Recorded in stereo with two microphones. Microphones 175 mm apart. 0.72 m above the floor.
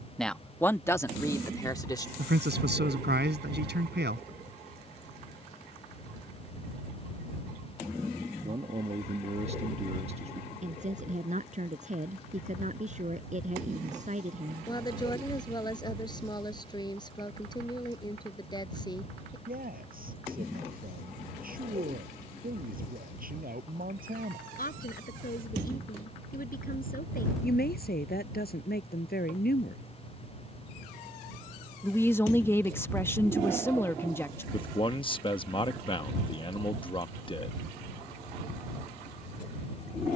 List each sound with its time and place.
0.2 s a man speaking: centre (ahead or behind); by 2.1 s 20° left (ahead or behind)
2.2 s a man speaking: 80° right
8.4 s a man speaking: 35° right (ahead or behind)
10.6 s a woman speaking: 45° right (ahead or behind)
14.7 s a woman speaking: 25° left (ahead or behind)
19.5 s a man speaking: 55° right (ahead or behind)
24.6 s a woman speaking: 55° left (ahead or behind)
27.4 s a woman speaking: 65° left (ahead or behind)
31.8 s a woman speaking: 15° left (ahead or behind)
34.5 s a man speaking: 30° left (ahead or behind)